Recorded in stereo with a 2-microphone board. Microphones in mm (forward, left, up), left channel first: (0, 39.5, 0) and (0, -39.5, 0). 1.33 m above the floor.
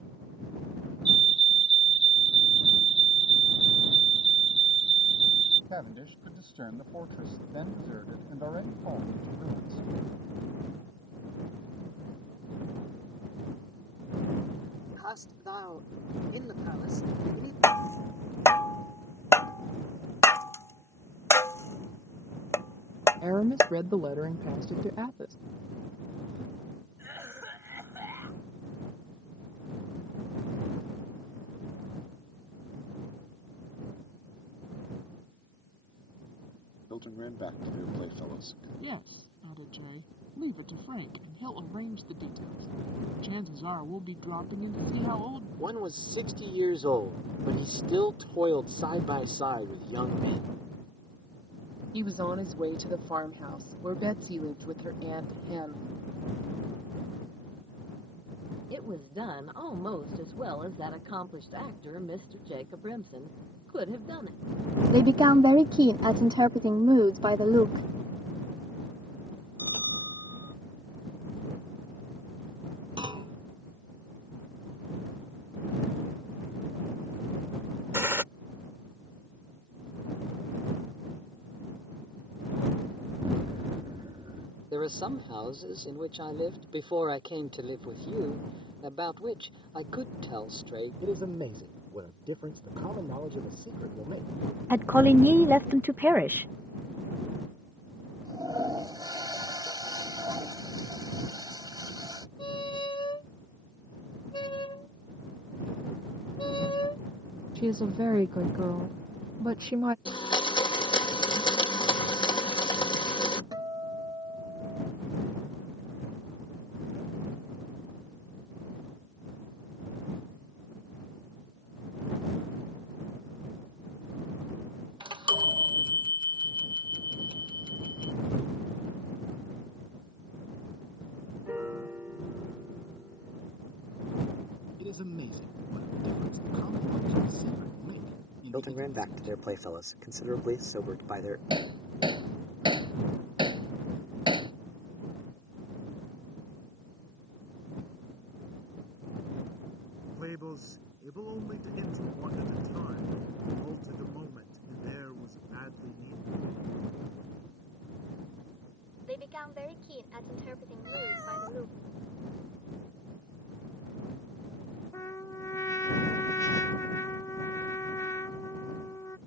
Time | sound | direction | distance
1.1 | a fire alarm | 60° right (ahead or behind) | ?
5.7 | a man speaking | 75° right (ahead or behind) | ?
15.0 | a man speaking | 55° right (ahead or behind) | ?
17.6 | tapping | 30° left (ahead or behind) | ?
23.2 | a woman speaking | 55° right (ahead or behind) | ?
27.0 | a cough | 30° right (ahead or behind) | ?
36.9 | a man speaking | 75° left (ahead or behind) | ?
38.8 | a woman speaking | 90° right | ?
45.6 | a man speaking | 75° right (ahead or behind) | ?
51.9 | a woman speaking | 70° right (ahead or behind) | ?
58.7 | a woman speaking | 75° right (ahead or behind) | ?
64.9 | a woman speaking | 85° right | ?
69.6 | a bell | 30° right (ahead or behind) | ?
73.0 | a clunk | 75° right (ahead or behind) | ?
77.9 | a gunshot | 30° right (ahead or behind) | ?
83.1 | an explosion | 70° right (ahead or behind) | ?
84.7 | a man speaking | 75° right (ahead or behind) | ?
91.0 | a man speaking | 85° right | ?
94.7 | a woman speaking | 25° right (ahead or behind) | ?
98.2 | a toilet flushing | 55° right (ahead or behind) | ?
102.4 | a squeak | 75° left (ahead or behind) | ?
107.5 | a woman speaking | 60° right (ahead or behind) | ?
110.0 | a blender | 75° left (ahead or behind) | ?
113.5 | a guitar | 55° right (ahead or behind) | ?
125.0 | a chime | 70° right (ahead or behind) | ?
131.4 | a piano | 25° right (ahead or behind) | ?
134.8 | a man speaking | 80° right | ?
138.5 | a man speaking | 40° right (ahead or behind) | ?
141.5 | hammering | 75° right (ahead or behind) | ?
150.2 | a man speaking | 40° right (ahead or behind) | ?
159.1 | a woman speaking | 15° right (ahead or behind) | ?
160.8 | a cat meowing | 50° right (ahead or behind) | ?
164.9 | a trumpet | 40° left (ahead or behind) | ?